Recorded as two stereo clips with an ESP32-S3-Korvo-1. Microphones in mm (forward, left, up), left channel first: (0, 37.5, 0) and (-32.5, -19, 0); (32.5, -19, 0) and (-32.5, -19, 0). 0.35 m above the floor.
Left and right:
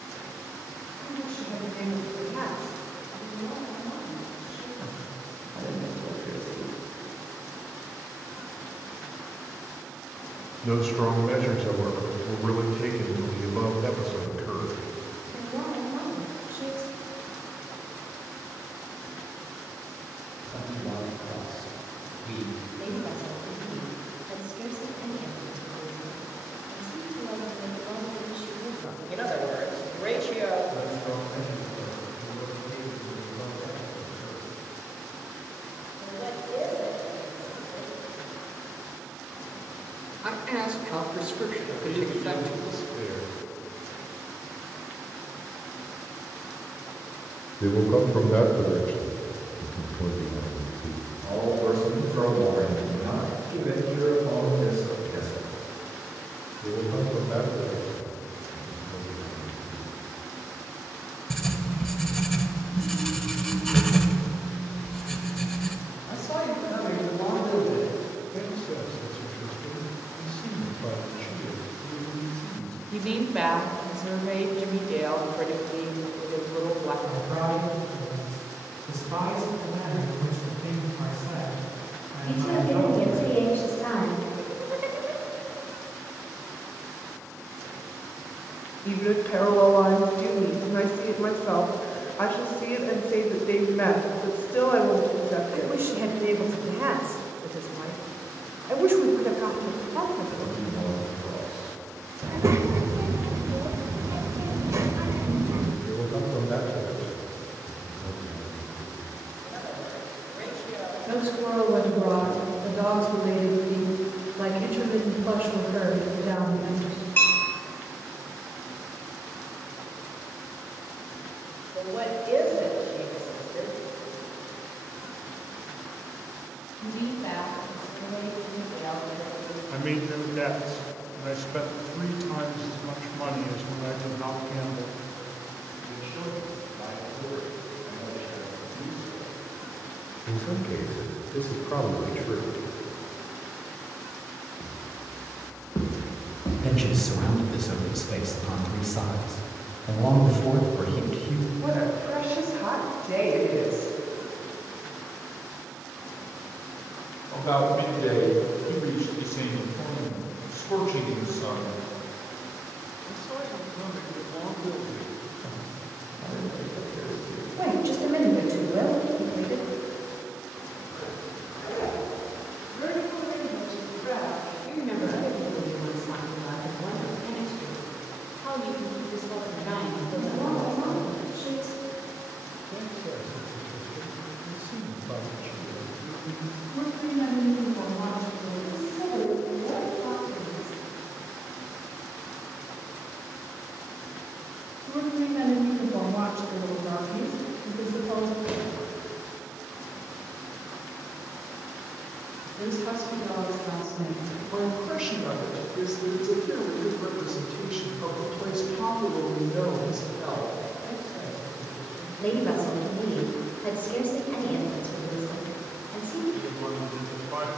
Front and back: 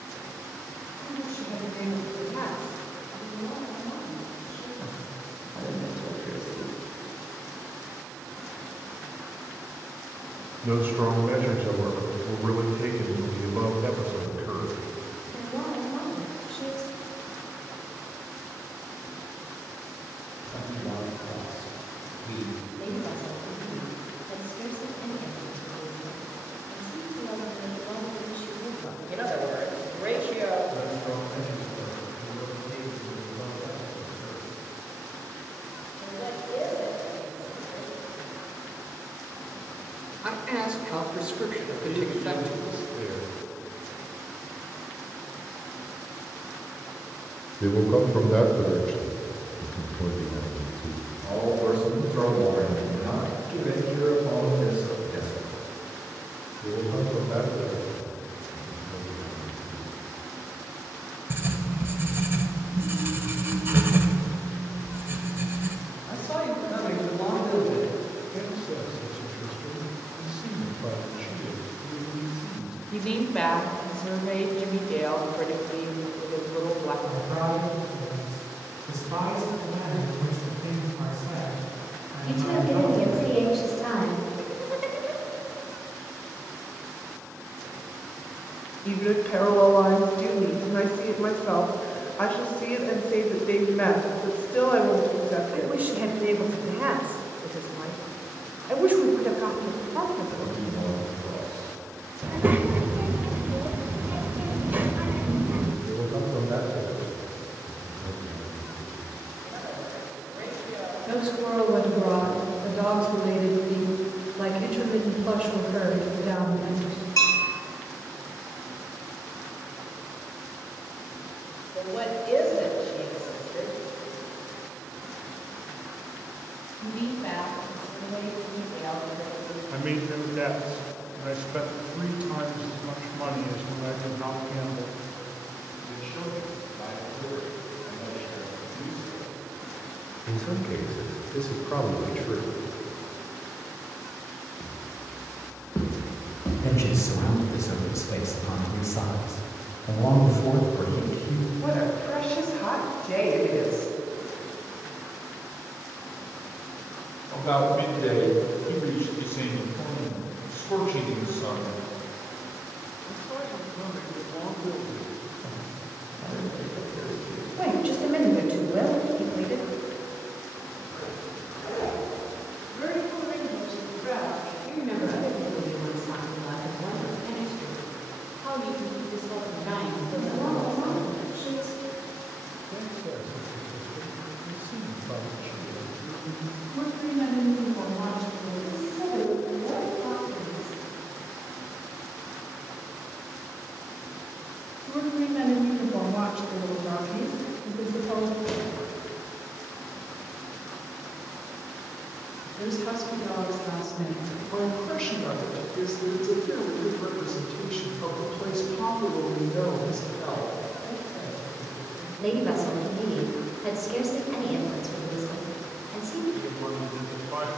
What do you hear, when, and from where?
1.0 s a woman speaking: 25° left, 1.4 m; by 3.0 s 45° right, 1.3 m
3.1 s a woman speaking: 50° right, 1.8 m
4.8 s a woman speaking: 115° right, 1.0 m
10.6 s a man speaking: 160° left, 1.0 m
15.3 s a woman speaking: 75° right, 1.8 m
20.4 s a man speaking: 20° right, 1.7 m
22.8 s a woman speaking: 50° right, 1.4 m
29.1 s a man speaking: 145° left, 1.2 m
30.7 s a man speaking: 65° left, 2 m
36.0 s a woman speaking: 50° right, 1.9 m
40.2 s a man speaking: 150° right, 0.9 m
41.7 s a man speaking: 160° left, 0.9 m
47.6 s a man speaking: 55° left, 0.8 m
51.2 s a man speaking: 115° right, 3 m
56.6 s a man speaking: 140° left, 1.9 m
61.3 s writing: 140° left, 0.6 m
66.1 s a man speaking: 50° left, 1.8 m
68.3 s a man speaking: 115° left, 1.2 m
72.9 s a woman speaking: 55° right, 1.0 m
77.0 s a man speaking: 150° right, 3 m
82.2 s a woman speaking: 90° left, 1.7 m
84.3 s laughter: 110° right, 1.3 m
88.8 s a woman speaking: 45° left, 1.1 m
95.5 s a woman speaking: 135° right, 1.0 m
100.3 s a man speaking: 170° left, 3 m
102.2 s a child speaking: 130° right, 0.5 m
105.8 s a man speaking: 140° left, 1.5 m
109.4 s a man speaking: 150° left, 1.8 m
111.1 s a woman speaking: 130° right, 1.4 m
117.2 s a bell: 10° left, 2.5 m
121.8 s a woman speaking: 75° right, 1.6 m
126.8 s a woman speaking: 50° left, 3 m
129.7 s a man speaking: 150° left, 0.8 m
135.8 s a man speaking: 75° right, 2.5 m
140.3 s a man speaking: 55° left, 1.0 m
144.6 s footsteps: 40° left, 2 m; by 146.5 s 55° left, 3 m
146.6 s a man speaking: 20° right, 1.4 m
151.6 s a woman speaking: 70° right, 2 m
157.3 s a man speaking: 40° left, 1.9 m
163.0 s a man speaking: straight ahead, 0.9 m
165.4 s a woman speaking: 140° right, 1.5 m
167.6 s a woman speaking: 120° right, 1.7 m
170.9 s a zipper: 30° left, 2.5 m
172.7 s a woman speaking: 80° left, 2.5 m
174.7 s a woman speaking: 125° left, 1.4 m
180.1 s a woman speaking: 150° right, 3 m
182.7 s a man speaking: 150° right, 1.0 m
186.7 s a woman speaking: 90° left, 3 m
188.6 s a woman speaking: 85° left, 2.5 m
194.9 s a woman speaking: 110° right, 1.5 m
198.4 s an explosion: 75° right, 0.7 m
202.4 s a woman speaking: 85° right, 2 m
204.4 s a woman speaking: 60° right, 1.4 m
210.8 s a man speaking: 35° right, 2 m
212.2 s a woman speaking: 95° left, 1.6 m
216.3 s a man speaking: 150° right, 1.7 m